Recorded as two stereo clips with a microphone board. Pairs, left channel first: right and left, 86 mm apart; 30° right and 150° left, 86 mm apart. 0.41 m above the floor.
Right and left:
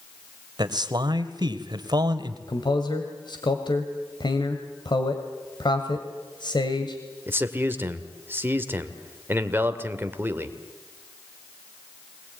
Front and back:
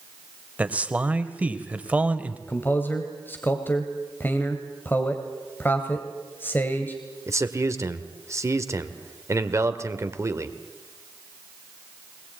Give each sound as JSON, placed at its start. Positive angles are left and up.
{"t": 0.6, "sound": "a man speaking", "azimuth_deg": 80, "distance_m": 1.7}
{"t": 2.5, "sound": "a man speaking", "azimuth_deg": -90, "distance_m": 2.0}
{"t": 7.3, "sound": "a man speaking", "azimuth_deg": 135, "distance_m": 1.5}